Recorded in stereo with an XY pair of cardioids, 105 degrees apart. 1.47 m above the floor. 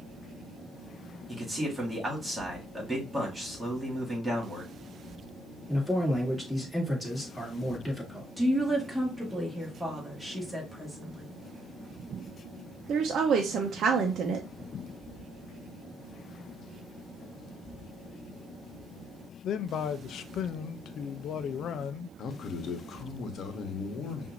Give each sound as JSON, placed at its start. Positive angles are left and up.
{"t": 1.3, "sound": "a man speaking", "azimuth_deg": -15, "distance_m": 2.5}
{"t": 5.7, "sound": "a man speaking", "azimuth_deg": 5, "distance_m": 2.5}
{"t": 8.4, "sound": "a woman speaking", "azimuth_deg": 0, "distance_m": 1.9}
{"t": 12.9, "sound": "a woman speaking", "azimuth_deg": -60, "distance_m": 0.7}
{"t": 19.4, "sound": "a man speaking", "azimuth_deg": 65, "distance_m": 0.5}
{"t": 22.2, "sound": "a man speaking", "azimuth_deg": 65, "distance_m": 1.0}